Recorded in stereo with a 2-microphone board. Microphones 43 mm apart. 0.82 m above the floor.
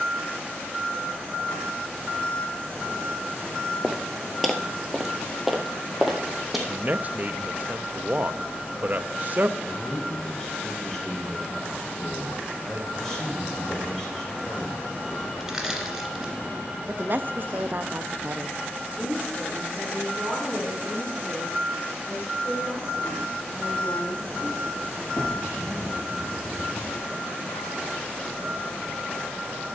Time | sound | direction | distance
3.8 | footsteps | centre (ahead or behind) | 0.8 m
6.7 | a man speaking | 40° right (ahead or behind) | 0.5 m
9.6 | a man speaking | 15° left (ahead or behind) | 3.5 m
15.4 | crushing | 5° right (ahead or behind) | 2.5 m
16.9 | a woman speaking | 50° right (ahead or behind) | 0.6 m
18.9 | a woman speaking | 45° left (ahead or behind) | 6.5 m
25.2 | a drawer | 40° left (ahead or behind) | 5.5 m